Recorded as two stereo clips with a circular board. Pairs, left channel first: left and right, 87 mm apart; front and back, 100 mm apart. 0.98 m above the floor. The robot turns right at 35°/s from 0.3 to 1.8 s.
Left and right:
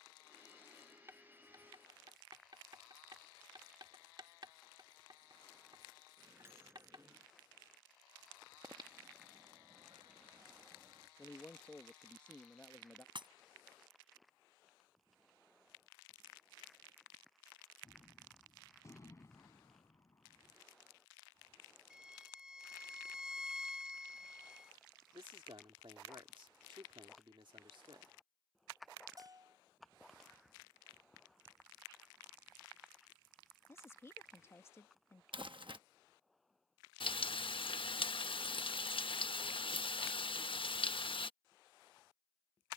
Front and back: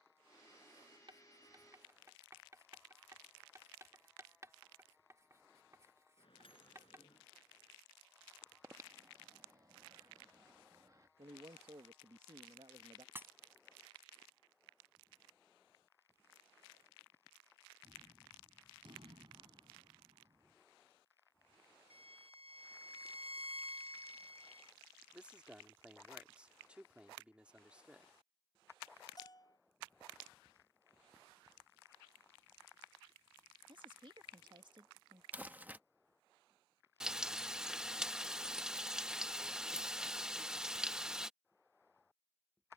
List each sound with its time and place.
1.1 s writing: 145° right; by 7.1 s 120° right
6.2 s a microwave: 30° right
8.6 s breathing: 125° right
11.2 s a man speaking: 165° left
13.2 s breaking glass: 110° right
17.8 s a gunshot: 145° left
21.9 s a violin: 170° right
25.1 s a man speaking: 100° right
29.2 s a bell: 45° right
33.7 s a woman speaking: 145° left
35.3 s crumpling: 105° right
37.0 s frying: 95° left